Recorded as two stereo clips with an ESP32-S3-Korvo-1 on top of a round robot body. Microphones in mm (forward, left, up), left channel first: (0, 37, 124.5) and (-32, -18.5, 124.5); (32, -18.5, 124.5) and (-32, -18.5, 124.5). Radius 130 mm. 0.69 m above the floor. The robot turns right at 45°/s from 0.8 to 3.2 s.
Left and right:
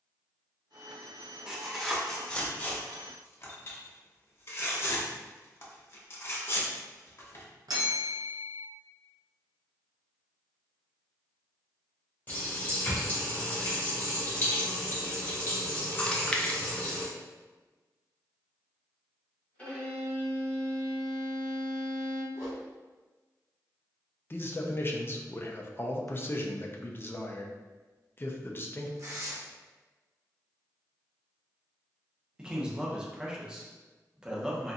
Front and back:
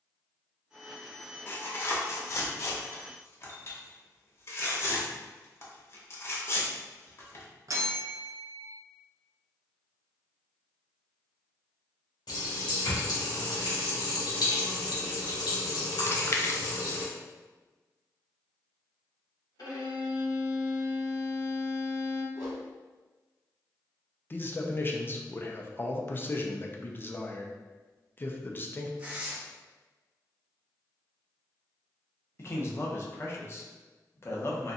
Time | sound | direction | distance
1.5 | tearing paper | 50° right | 0.9 m
7.7 | a bell | 140° right | 0.6 m
12.3 | a running tap | straight ahead | 1.4 m
16.1 | chewing | 5° right | 0.6 m
19.6 | a violin | 10° right | 1.5 m
22.3 | a whoosh | 20° left | 1.2 m
24.3 | a man speaking | 35° left | 0.7 m
29.0 | tearing paper | 115° right | 1.2 m
32.4 | a man speaking | 45° right | 0.9 m